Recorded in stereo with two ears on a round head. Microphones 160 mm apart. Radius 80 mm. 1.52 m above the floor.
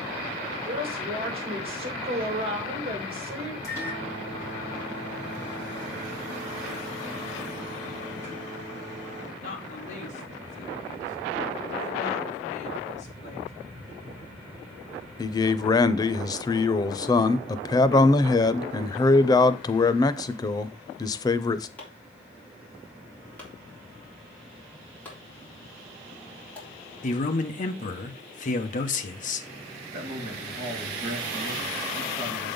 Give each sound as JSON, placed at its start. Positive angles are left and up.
{"t": 0.7, "sound": "a woman speaking", "side_deg": -35, "distance_m": 2.5}
{"t": 3.6, "sound": "a microwave", "side_deg": 15, "distance_m": 3.0}
{"t": 9.4, "sound": "a woman speaking", "side_deg": 45, "distance_m": 2.0}
{"t": 15.2, "sound": "a man speaking", "side_deg": 20, "distance_m": 0.5}
{"t": 21.8, "sound": "chopping", "side_deg": 10, "distance_m": 3.5}
{"t": 27.0, "sound": "a man speaking", "side_deg": 45, "distance_m": 1.0}
{"t": 29.9, "sound": "a man speaking", "side_deg": -30, "distance_m": 4.0}